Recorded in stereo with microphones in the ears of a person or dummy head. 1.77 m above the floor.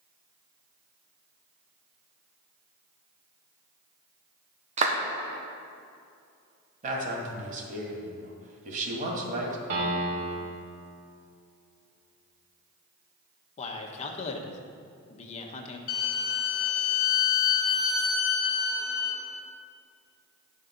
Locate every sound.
4.8 s a clap: 35° right (ahead or behind), 1.3 m
6.8 s a man speaking: 50° right (ahead or behind), 2.5 m
9.7 s a piano: 60° right (ahead or behind), 2 m
13.6 s a man speaking: 40° left (ahead or behind), 1.4 m
15.9 s a violin: 30° left (ahead or behind), 2 m